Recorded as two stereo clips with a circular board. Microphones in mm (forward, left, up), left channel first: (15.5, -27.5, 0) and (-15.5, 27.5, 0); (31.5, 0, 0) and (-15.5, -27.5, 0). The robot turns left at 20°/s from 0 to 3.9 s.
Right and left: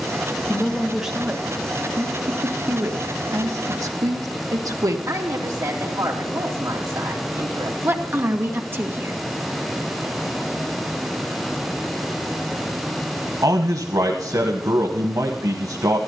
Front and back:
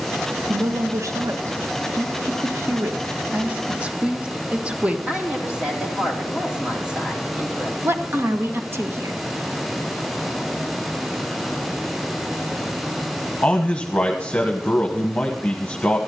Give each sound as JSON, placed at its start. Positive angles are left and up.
{"t": 0.5, "sound": "a woman speaking", "azimuth_deg": -150, "distance_m": 1.2}
{"t": 5.1, "sound": "a woman speaking", "azimuth_deg": 145, "distance_m": 3.0}
{"t": 7.8, "sound": "a woman speaking", "azimuth_deg": 170, "distance_m": 1.2}
{"t": 13.4, "sound": "a man speaking", "azimuth_deg": 95, "distance_m": 1.4}